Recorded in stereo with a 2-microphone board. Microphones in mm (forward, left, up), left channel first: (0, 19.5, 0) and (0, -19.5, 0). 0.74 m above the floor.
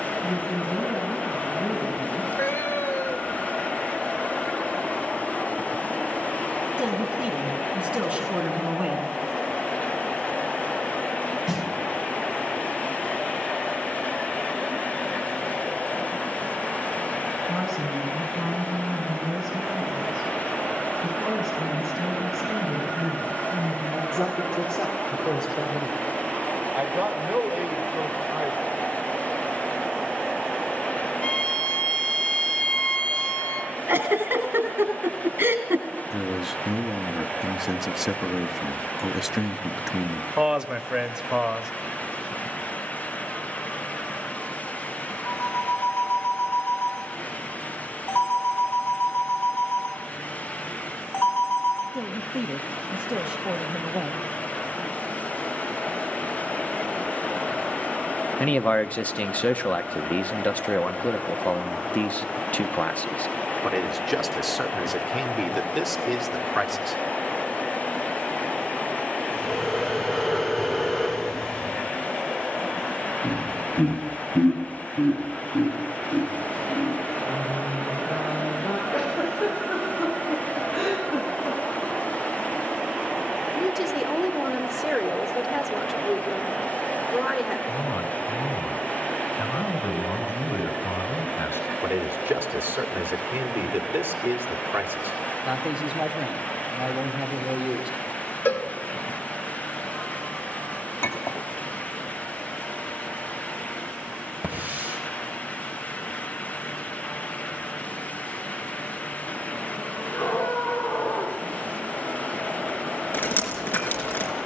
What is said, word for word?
Still short of the win. Arsenal are following the list of players. The forest line still extended lead in the Exactly takes up the first play. I got no aid from either. There was no longer any sense of separation or estrangement between them. Pause, my friends, pause. Still defeated and still sporting him away. Many of our existing social activities, industrial and political, fall in these two classes. But it is just as certain as it can be that this is the crisis. Which is the only one of the cereals that has much gluten. Right. Come on, come on. Have I ever loved you or your father? But it is just as certain as it can be that this is the crisis. That is my friend, and I won't have it well used.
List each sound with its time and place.
0.2 s a woman speaking: 45° left (ahead or behind), 8 m
2.3 s a cat meowing: 75° left (ahead or behind), 1.6 m
6.8 s a man speaking: 30° right (ahead or behind), 8.5 m
11.5 s a snare drum: 10° right (ahead or behind), 3 m
17.4 s a woman speaking: 5° left (ahead or behind), 7 m
24.1 s a man speaking: 20° left (ahead or behind), 2.5 m
26.7 s a man speaking: 40° right (ahead or behind), 2.5 m
31.2 s a violin: 30° left (ahead or behind), 3.5 m
33.9 s a giggle: 70° right (ahead or behind), 3 m
36.1 s a man speaking: 10° right (ahead or behind), 1.0 m
40.4 s a man speaking: 20° right (ahead or behind), 1.0 m
45.2 s a phone ringing: 60° left (ahead or behind), 5.5 m
51.9 s a man speaking: 30° right (ahead or behind), 1.3 m
58.4 s a man speaking: 40° left (ahead or behind), 0.9 m
63.6 s a man speaking: 5° right (ahead or behind), 1.8 m
69.3 s breathing: 10° left (ahead or behind), 3 m
73.2 s laughter: 15° left (ahead or behind), 7 m
77.2 s singing: 50° left (ahead or behind), 9.5 m
78.9 s a giggle: 15° left (ahead or behind), 9.5 m
83.5 s a woman speaking: 5° right (ahead or behind), 2.5 m
87.7 s a man speaking: 75° left (ahead or behind), 3.5 m
91.8 s a man speaking: 70° right (ahead or behind), 3 m
95.5 s a man speaking: 30° right (ahead or behind), 2.5 m
98.5 s a cowbell: 60° left (ahead or behind), 2.5 m
101.0 s a clink: 80° left, 3 m
104.4 s a hiss: 55° right (ahead or behind), 4 m
110.1 s a scream: 75° left (ahead or behind), 9 m
113.1 s dripping: 60° left (ahead or behind), 4 m